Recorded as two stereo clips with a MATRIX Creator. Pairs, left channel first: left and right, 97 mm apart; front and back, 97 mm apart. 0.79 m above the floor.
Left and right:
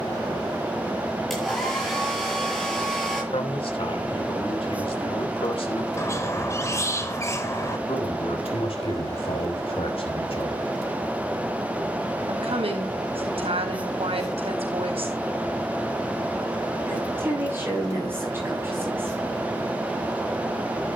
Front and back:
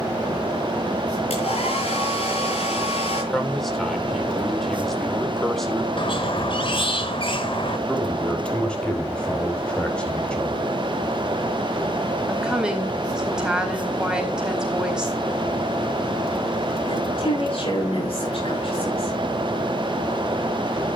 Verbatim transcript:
From this time, he believed he was the only person. Earlier, too much giving followed the tracks of each other. Coming, said Tad in a quiet, intense voice. Can they show no such consciousness?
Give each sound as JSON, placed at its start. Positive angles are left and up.
{"t": 1.3, "sound": "a hair dryer", "azimuth_deg": 0, "distance_m": 8.0}
{"t": 3.3, "sound": "a man speaking", "azimuth_deg": 85, "distance_m": 3.0}
{"t": 6.0, "sound": "a squeak", "azimuth_deg": 30, "distance_m": 1.9}
{"t": 7.9, "sound": "a man speaking", "azimuth_deg": 80, "distance_m": 4.5}
{"t": 12.3, "sound": "a woman speaking", "azimuth_deg": -100, "distance_m": 4.5}
{"t": 16.9, "sound": "a woman speaking", "azimuth_deg": -25, "distance_m": 9.0}